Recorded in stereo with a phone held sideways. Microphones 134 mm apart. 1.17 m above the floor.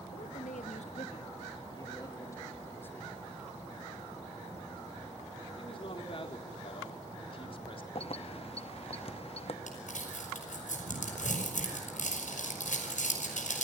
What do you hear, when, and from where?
0.1 s a man speaking: 85° left, 1.7 m; by 3.2 s 15° left (ahead or behind), 3 m
5.6 s a man speaking: 45° left (ahead or behind), 4 m
8.0 s keys jangling: 50° left (ahead or behind), 0.8 m
9.7 s crumpling: 85° left, 5.5 m